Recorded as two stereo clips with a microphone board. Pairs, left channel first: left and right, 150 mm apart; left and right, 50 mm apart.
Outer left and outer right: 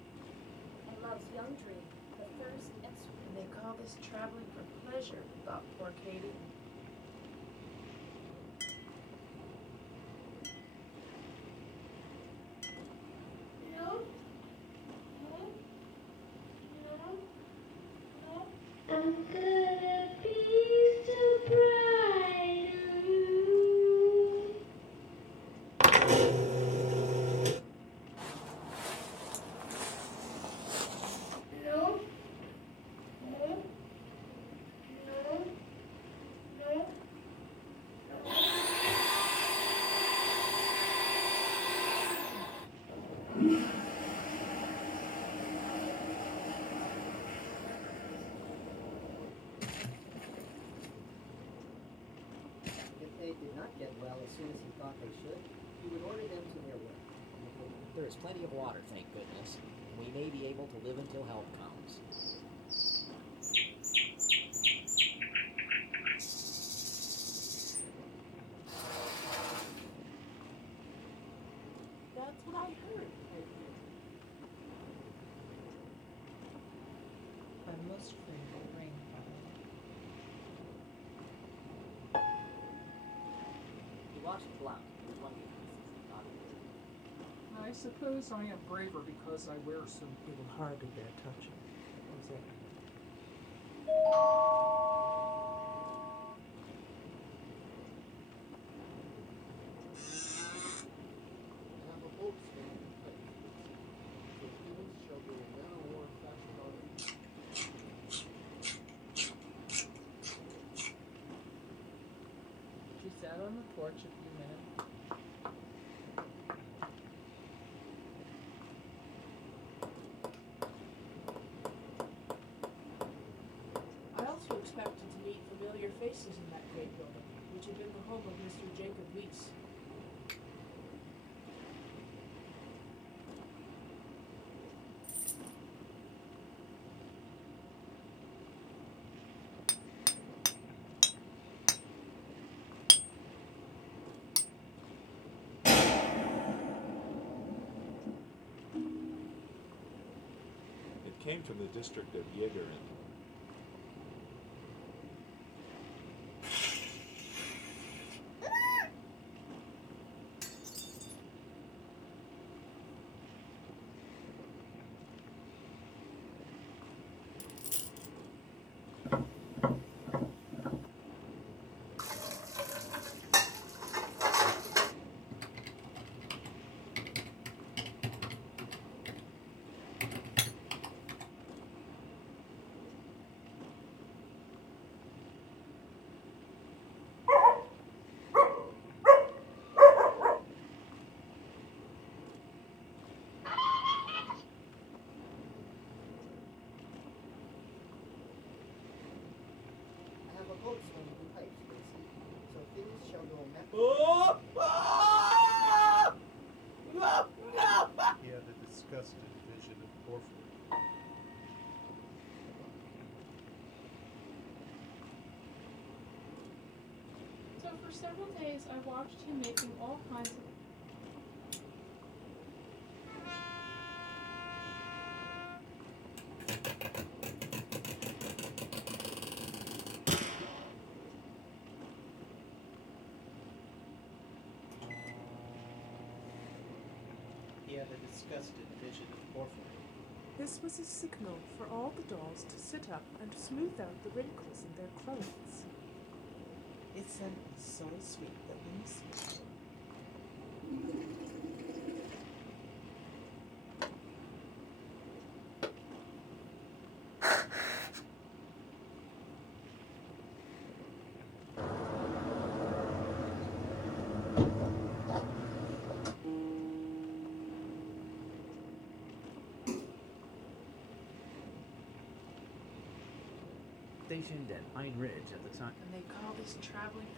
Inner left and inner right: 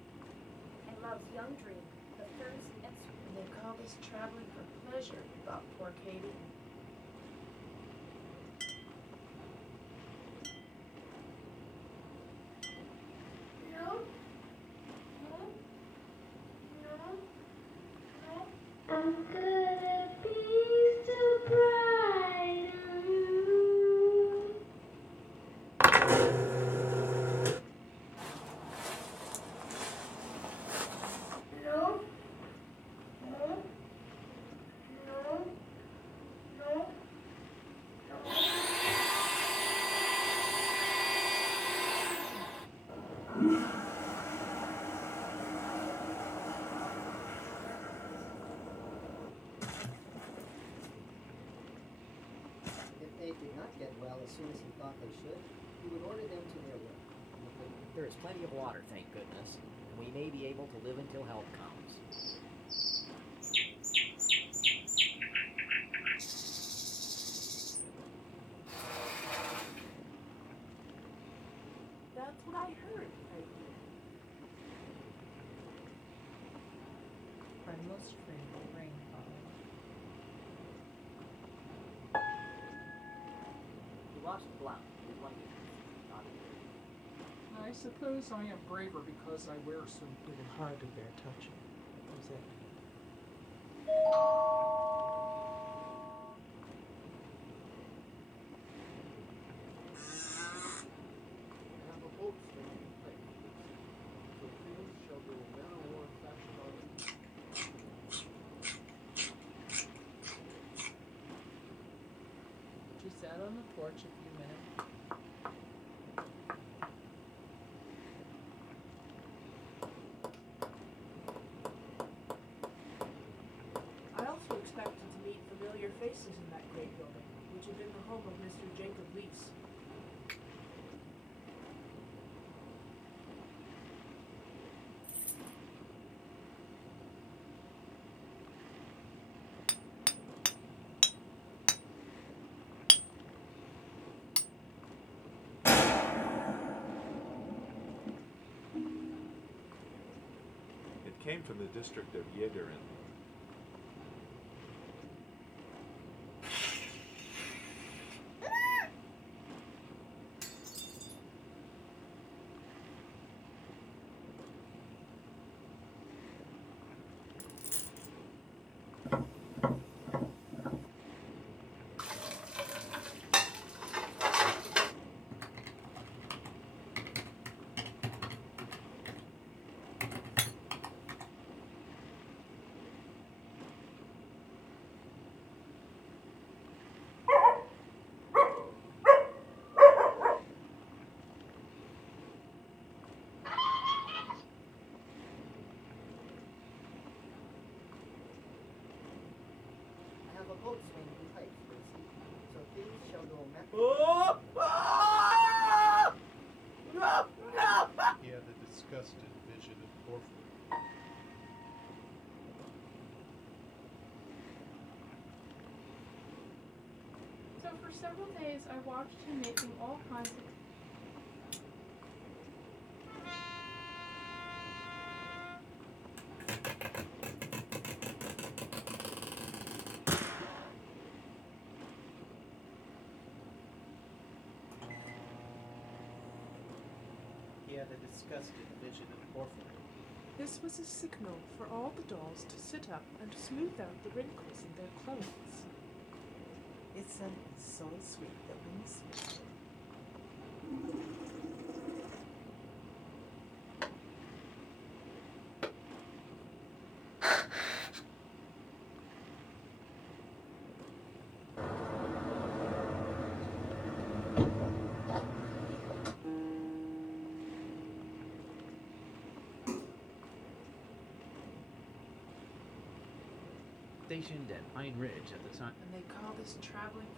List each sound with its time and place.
0.9 s a woman speaking: 30° right (ahead or behind), 1.7 m; by 3.1 s 50° right (ahead or behind), 2 m
3.2 s a woman speaking: 15° right (ahead or behind), 2.5 m
8.6 s a clink: 15° left (ahead or behind), 0.6 m
13.6 s a child speaking: 40° left (ahead or behind), 1.1 m
18.9 s singing: 55° left (ahead or behind), 0.6 m
25.8 s a drill: 50° right (ahead or behind), 0.6 m
28.2 s footsteps: 5° left (ahead or behind), 2 m; by 31.4 s 50° right (ahead or behind), 1.1 m
31.5 s a child speaking: 60° left (ahead or behind), 0.9 m
38.2 s a blender: 5° left (ahead or behind), 3 m
42.9 s a toilet flushing: 65° left (ahead or behind), 0.9 m
49.6 s a splash: 75° left (ahead or behind), 0.8 m
53.0 s a man speaking: 10° left (ahead or behind), 3 m
58.0 s a man speaking: 35° right (ahead or behind), 1.0 m
62.1 s a bird: 15° left (ahead or behind), 1.5 m
68.7 s a sliding door: 25° left (ahead or behind), 2.5 m
72.2 s a woman speaking: 40° left (ahead or behind), 1.7 m
77.7 s a woman speaking: 45° left (ahead or behind), 1.6 m
82.1 s a piano: 50° left (ahead or behind), 0.7 m
84.1 s a man speaking: 35° right (ahead or behind), 1.9 m
87.5 s a woman speaking: 20° left (ahead or behind), 3 m
90.3 s a woman speaking: 15° left (ahead or behind), 0.8 m
93.9 s a chime: 5° left (ahead or behind), 1.9 m
99.9 s a squeak: 50° left (ahead or behind), 1.3 m
101.8 s a man speaking: 35° right (ahead or behind), 1.9 m
107.0 s chewing: 40° right (ahead or behind), 1.6 m
113.0 s a woman speaking: 10° right (ahead or behind), 1.5 m
114.8 s knocking: 35° right (ahead or behind), 1.1 m
119.8 s tapping: centre (ahead or behind), 1.0 m
124.1 s a woman speaking: 40° left (ahead or behind), 3 m
130.3 s a finger snap: 35° left (ahead or behind), 3.5 m
135.0 s keys jangling: 30° right (ahead or behind), 0.5 m
139.7 s hammering: 25° left (ahead or behind), 0.7 m
145.7 s a gunshot: 55° left (ahead or behind), 1.3 m
148.7 s a ringtone: 10° right (ahead or behind), 1.7 m
151.1 s a man speaking: 40° left (ahead or behind), 1.0 m
156.4 s laughter: 20° left (ahead or behind), 3 m
158.4 s a baby crying: 30° left (ahead or behind), 1.0 m
160.4 s dishes clattering: centre (ahead or behind), 3 m
167.4 s a dropped coin: 55° left (ahead or behind), 0.7 m
169.1 s tapping: 10° right (ahead or behind), 2 m
172.0 s dishes clattering: 20° right (ahead or behind), 0.6 m
175.3 s typing on a keyboard: 60° right (ahead or behind), 1.1 m
180.4 s breaking glass: 45° left (ahead or behind), 1.4 m
187.3 s a dog barking: 20° right (ahead or behind), 0.8 m
193.4 s a scream: centre (ahead or behind), 3.5 m
200.3 s a man speaking: 35° left (ahead or behind), 2.5 m
203.7 s a scream: 45° right (ahead or behind), 1.3 m
208.2 s a man speaking: 20° right (ahead or behind), 1.1 m
210.7 s a piano: 35° left (ahead or behind), 2.5 m
217.6 s a woman speaking: 45° right (ahead or behind), 1.8 m
219.4 s crushing: 30° right (ahead or behind), 1.9 m
223.1 s a trumpet: 15° left (ahead or behind), 3 m
226.2 s a zipper: 45° right (ahead or behind), 1.8 m
230.1 s a gunshot: 55° right (ahead or behind), 0.8 m
234.7 s a microwave: 50° right (ahead or behind), 1.4 m
237.7 s a man speaking: 45° left (ahead or behind), 1.3 m
240.4 s a woman speaking: 15° left (ahead or behind), 0.8 m
245.2 s a snare drum: 20° left (ahead or behind), 2.5 m
246.9 s a woman speaking: 50° left (ahead or behind), 1.5 m
249.1 s a camera shutter: 20° left (ahead or behind), 0.9 m
250.6 s a splash: 70° right (ahead or behind), 0.5 m
253.8 s a clap: 30° left (ahead or behind), 2 m
257.2 s breathing: 20° right (ahead or behind), 0.6 m
261.6 s a door slam: 25° left (ahead or behind), 1.4 m
266.2 s a guitar: 40° right (ahead or behind), 1.2 m
269.7 s a splash: 60° right (ahead or behind), 2.0 m
274.1 s a man speaking: 20° right (ahead or behind), 0.8 m
275.8 s a woman speaking: 5° right (ahead or behind), 3.5 m